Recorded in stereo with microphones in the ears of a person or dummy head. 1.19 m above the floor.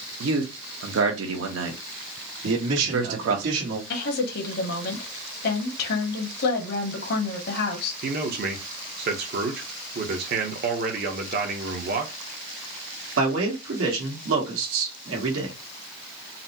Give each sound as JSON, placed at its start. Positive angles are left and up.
{"t": 0.2, "sound": "a man speaking", "side_deg": -75, "distance_m": 1.1}
{"t": 2.4, "sound": "a man speaking", "side_deg": -85, "distance_m": 1.5}
{"t": 3.9, "sound": "a woman speaking", "side_deg": 60, "distance_m": 1.2}
{"t": 8.0, "sound": "a man speaking", "side_deg": -50, "distance_m": 0.8}
{"t": 13.2, "sound": "a man speaking", "side_deg": -75, "distance_m": 1.5}